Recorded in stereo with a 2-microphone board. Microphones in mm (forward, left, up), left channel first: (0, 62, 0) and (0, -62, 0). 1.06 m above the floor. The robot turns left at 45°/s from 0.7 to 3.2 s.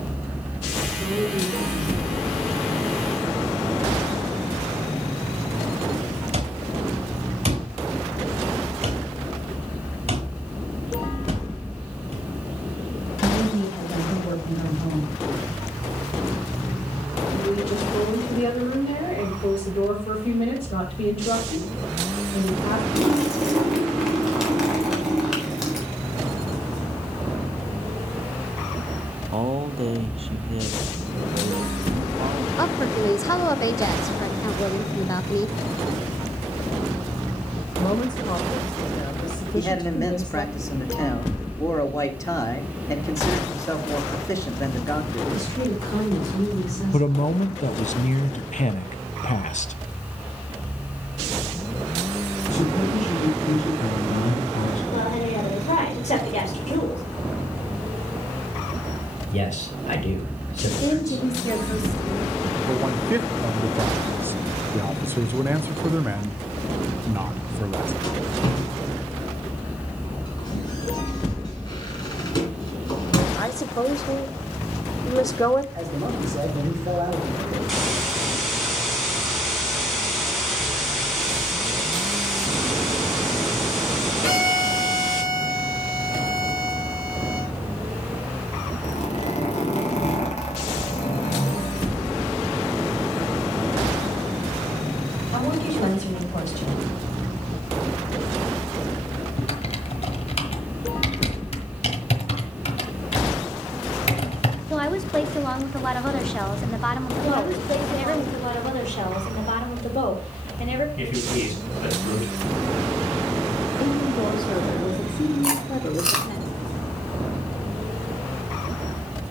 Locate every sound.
1.0 s a woman speaking: 30° right, 2.5 m; by 3.0 s 125° right, 2.5 m
6.3 s an alarm clock: 55° right (ahead or behind), 3 m
13.2 s a woman speaking: 30° left (ahead or behind), 5.5 m
17.3 s a woman speaking: 50° left (ahead or behind), 5.5 m
22.9 s a splash: 5° right (ahead or behind), 4 m
29.3 s a man speaking: 50° right (ahead or behind), 0.6 m
32.6 s a woman speaking: 25° left (ahead or behind), 0.7 m
37.8 s a woman speaking: 35° left (ahead or behind), 0.8 m
39.5 s a man speaking: 25° left (ahead or behind), 1.7 m
45.3 s a woman speaking: 30° left (ahead or behind), 2.5 m
46.9 s a man speaking: 75° left (ahead or behind), 0.6 m
52.5 s a man speaking: 80° left, 4 m
54.9 s a woman speaking: 70° left (ahead or behind), 4 m
59.3 s a man speaking: 70° left (ahead or behind), 5 m
60.8 s a woman speaking: 25° left (ahead or behind), 1.8 m
62.7 s a man speaking: 20° right (ahead or behind), 0.6 m
68.0 s a rattle: 35° left (ahead or behind), 3 m
73.4 s a woman speaking: 25° left (ahead or behind), 0.8 m
75.7 s a man speaking: 25° right (ahead or behind), 3.5 m
77.7 s a hiss: centre (ahead or behind), 4.5 m
84.2 s a violin: 25° left (ahead or behind), 6 m
88.8 s a zipper: 60° left (ahead or behind), 3 m
95.3 s a woman speaking: 65° left (ahead or behind), 6 m
99.4 s typing on a keyboard: 55° left (ahead or behind), 1.6 m
104.7 s a woman speaking: 5° left (ahead or behind), 1.2 m
107.2 s a woman speaking: 70° left (ahead or behind), 3.5 m
111.0 s a man speaking: 70° left (ahead or behind), 6 m
113.8 s a woman speaking: 40° left (ahead or behind), 2 m
115.4 s chewing: 5° right (ahead or behind), 3.5 m